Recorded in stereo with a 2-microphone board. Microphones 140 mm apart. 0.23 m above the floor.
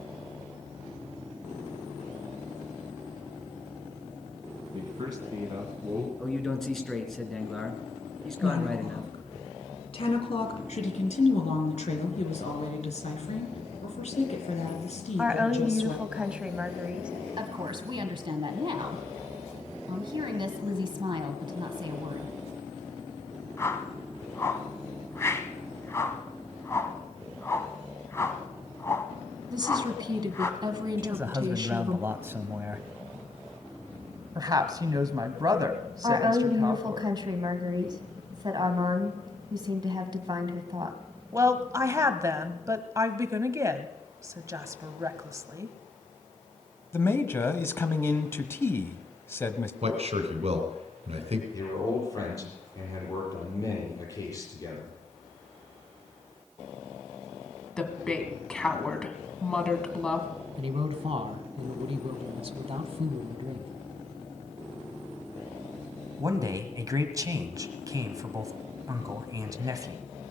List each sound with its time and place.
4.7 s a man speaking: 40° right (ahead or behind), 2 m; by 6.1 s 20° right (ahead or behind), 3 m
6.2 s a man speaking: 5° left (ahead or behind), 2.5 m
8.4 s a woman speaking: 45° left (ahead or behind), 3 m
10.7 s a woman speaking: 60° left (ahead or behind), 3.5 m
15.2 s a woman speaking: 10° right (ahead or behind), 1.1 m
17.4 s a woman speaking: 40° right (ahead or behind), 1.5 m
23.6 s a whoosh: 20° left (ahead or behind), 1.2 m
29.5 s a woman speaking: 35° right (ahead or behind), 1.5 m
31.0 s a man speaking: 20° right (ahead or behind), 1.0 m
34.4 s a woman speaking: 30° right (ahead or behind), 1.3 m
36.0 s a woman speaking: 35° right (ahead or behind), 1.7 m
41.3 s a woman speaking: 25° right (ahead or behind), 1.0 m
46.9 s a man speaking: 20° left (ahead or behind), 1.0 m
49.8 s a man speaking: 55° right (ahead or behind), 2.5 m
51.5 s a man speaking: 25° left (ahead or behind), 7.5 m
57.8 s a woman speaking: 5° left (ahead or behind), 2 m
60.6 s a man speaking: 50° right (ahead or behind), 1.6 m
66.2 s a man speaking: 30° right (ahead or behind), 1.5 m